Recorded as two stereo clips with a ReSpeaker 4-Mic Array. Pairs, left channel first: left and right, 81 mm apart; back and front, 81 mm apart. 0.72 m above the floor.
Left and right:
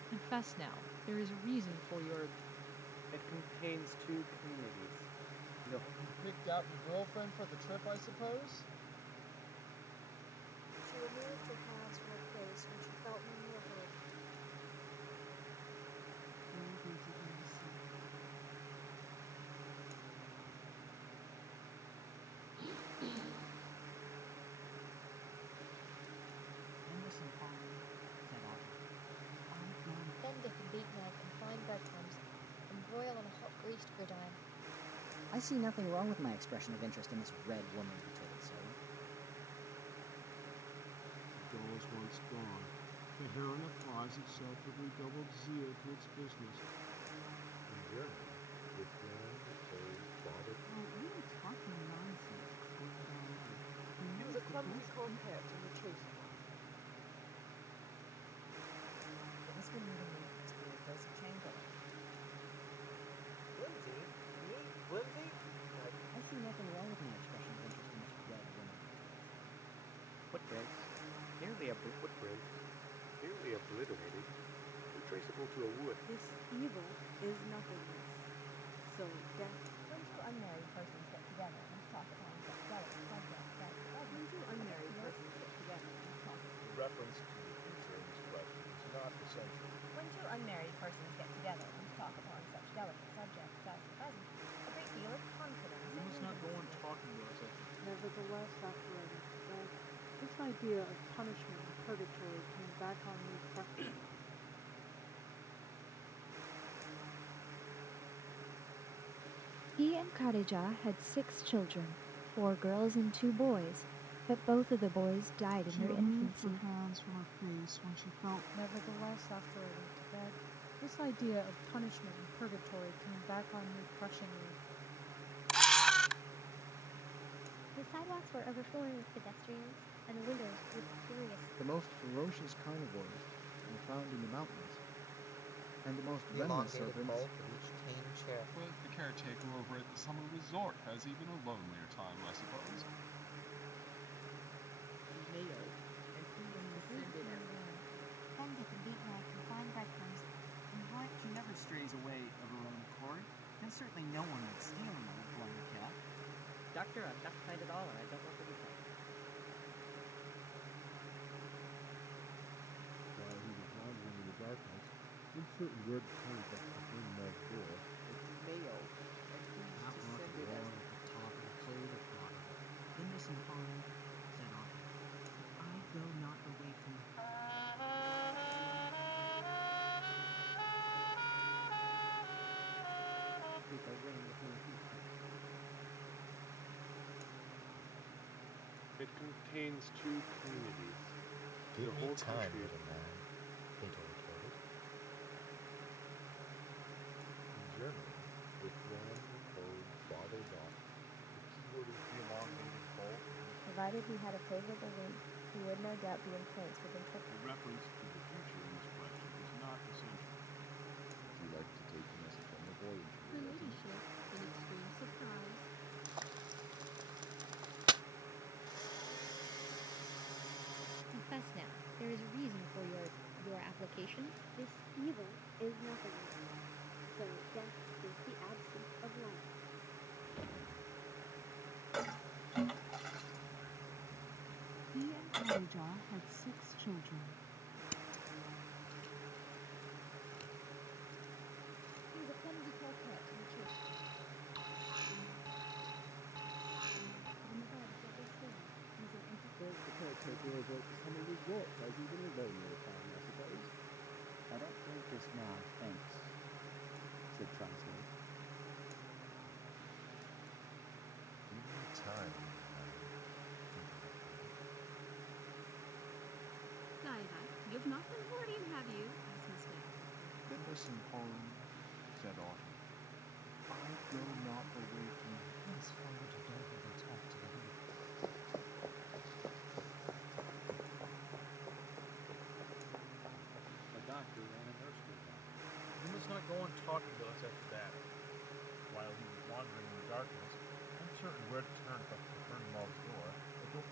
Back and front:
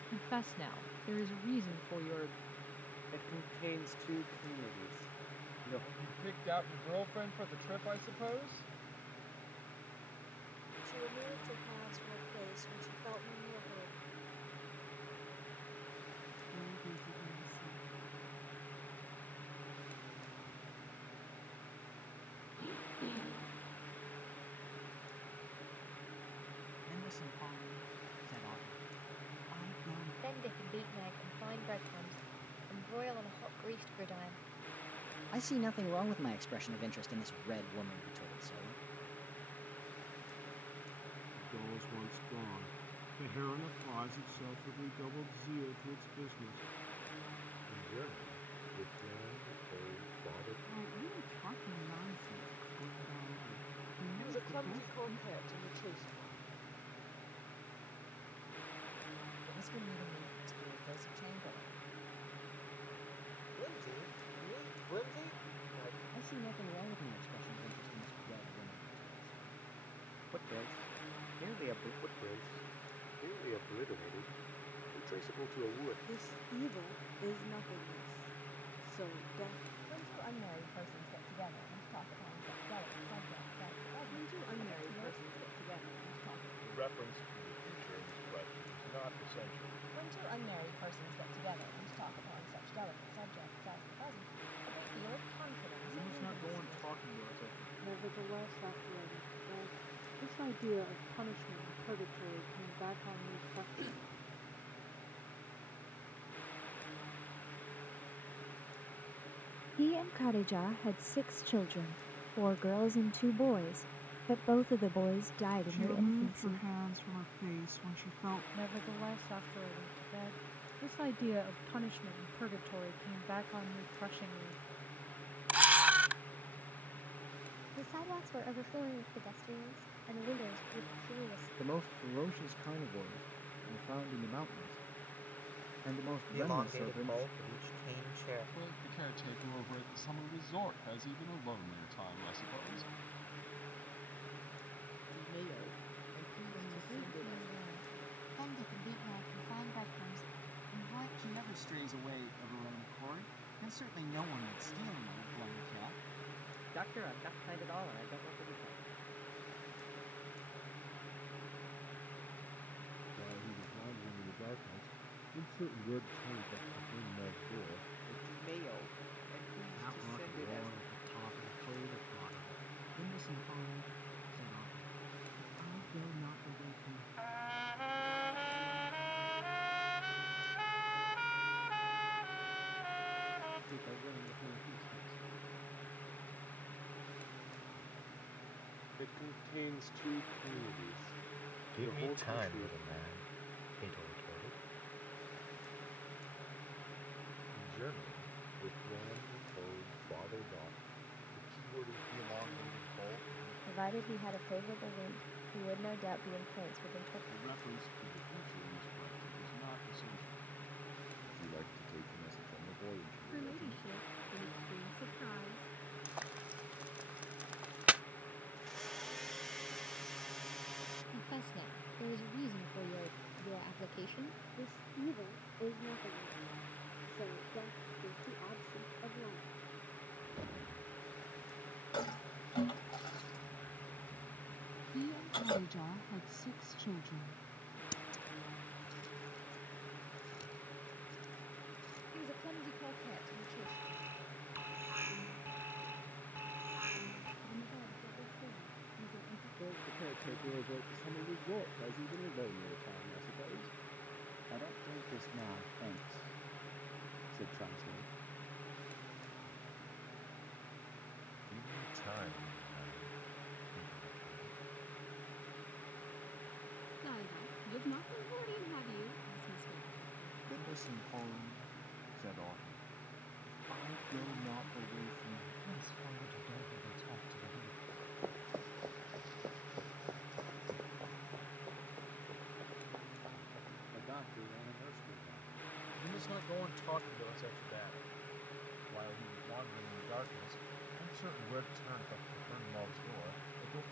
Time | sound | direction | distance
0.1 | a woman speaking | 160° left | ?
3.1 | a man speaking | 140° left | ?
6.0 | a woman speaking | 70° left | ?
10.8 | a woman speaking | 45° left | ?
16.5 | a woman speaking | 115° right | ?
22.6 | throat clearing | 115° right | ?
26.9 | a man speaking | 95° right | ?
30.2 | a woman speaking | 70° left | ?
35.3 | a man speaking | 95° right | ?
41.4 | a man speaking | 65° left | ?
47.7 | a man speaking | 45° left | ?
50.7 | a woman speaking | 70° left | ?
54.2 | a woman speaking | 140° right | ?
59.5 | a woman speaking | 35° right | ?
63.6 | a man speaking | 145° left | ?
66.1 | a man speaking | 160° left | ?
70.3 | a man speaking | 15° right | ?
72.0 | a man speaking | 150° right | ?
76.1 | a woman speaking | 145° left | ?
79.9 | a woman speaking | 135° left | ?
84.1 | a woman speaking | 115° left | ?
86.6 | a man speaking | 110° left | ?
90.0 | a woman speaking | 20° left | ?
95.9 | a man speaking | 160° left | ?
97.8 | a woman speaking | 15° left | ?
103.8 | throat clearing | 35° left | ?
109.8 | a woman speaking | 145° right | ?
115.7 | a woman speaking | 65° right | ?
118.5 | a woman speaking | 65° left | ?
125.5 | a camera shutter | 20° left | ?
127.8 | a woman speaking | 25° left | ?
131.6 | a man speaking | 10° left | ?
136.3 | a man speaking | 55° left | ?
138.6 | a man speaking | 170° right | ?
145.1 | a woman speaking | 160° right | ?
146.5 | a woman speaking | 115° left | ?
148.4 | a woman speaking | 145° left | ?
151.2 | a man speaking | 35° left | ?
156.7 | a man speaking | 35° left | ?
163.2 | a man speaking | 135° left | ?
168.2 | a woman speaking | 110° right | ?
169.8 | a man speaking | 75° left | ?
172.9 | a man speaking | 5° left | ?
177.2 | a trumpet | 85° left | ?
183.7 | a man speaking | 20° right | ?
189.0 | a man speaking | 165° left | ?
191.7 | a man speaking | 70° right | ?
197.5 | a man speaking | 90° left | ?
202.1 | a man speaking | 35° left | ?
203.7 | a woman speaking | 115° left | ?
207.3 | a man speaking | 165° left | ?
211.2 | a man speaking | 125° left | ?
213.3 | a woman speaking | 110° left | ?
216.1 | frying | 70° right | ?
218.6 | a blender | 95° left | ?
221.1 | a woman speaking | 165° right | ?
224.6 | a woman speaking | 165° left | ?
230.2 | a whoosh | 15° left | ?
231.9 | a toilet flushing | 175° right | ?
234.9 | a woman speaking | 150° right | ?
237.9 | scissors | 165° left | ?
242.1 | a woman speaking | 90° left | ?
243.7 | an alarm | 60° right | ?
247.4 | a woman speaking | 175° right | ?
249.6 | a man speaking | 100° left | ?
254.5 | a man speaking | 45° right | ?
261.5 | a man speaking | 60° right | ?
267.0 | a woman speaking | 175° left | ?
270.5 | a man speaking | 20° right | ?
275.6 | a woman speaking | 75° left | ?
277.9 | running footsteps | 70° left | ?
283.9 | a man speaking | 20° right | ?
286.0 | a man speaking | 160° left | ?
288.9 | a man speaking | 20° left | ?